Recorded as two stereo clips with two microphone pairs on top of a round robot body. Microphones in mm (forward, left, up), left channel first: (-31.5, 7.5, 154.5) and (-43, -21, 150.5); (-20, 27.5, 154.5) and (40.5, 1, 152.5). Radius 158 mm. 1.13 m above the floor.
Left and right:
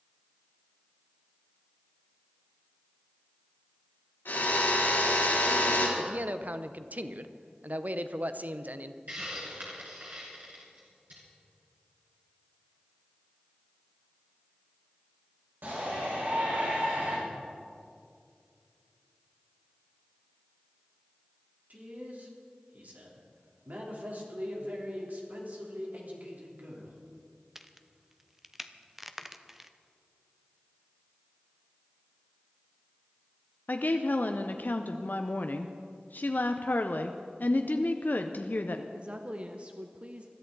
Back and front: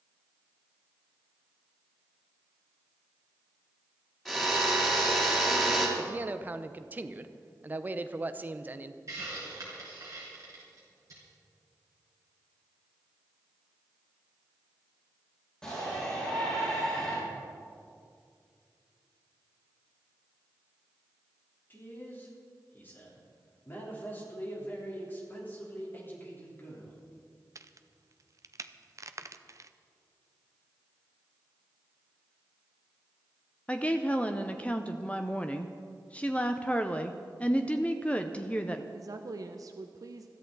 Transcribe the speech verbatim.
The piano pounding continued, and I waited for what seemed an in- She is, he said, manifestly a very expensively educated girl. I gave Helen an account of my morning. She laughed heartily, and it did me good to hear that His Ugliness would please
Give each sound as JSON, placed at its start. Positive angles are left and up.
{"t": 4.2, "sound": "a drill", "azimuth_deg": 70, "distance_m": 3.5}
{"t": 6.0, "sound": "a man speaking", "azimuth_deg": -85, "distance_m": 0.8}
{"t": 9.1, "sound": "a hiss", "azimuth_deg": -70, "distance_m": 3.5}
{"t": 15.6, "sound": "a shout", "azimuth_deg": -125, "distance_m": 5.0}
{"t": 21.7, "sound": "a man speaking", "azimuth_deg": -140, "distance_m": 3.5}
{"t": 27.6, "sound": "a crack", "azimuth_deg": -40, "distance_m": 0.8}
{"t": 33.7, "sound": "a woman speaking", "azimuth_deg": 85, "distance_m": 0.8}
{"t": 38.9, "sound": "a woman speaking", "azimuth_deg": -60, "distance_m": 0.7}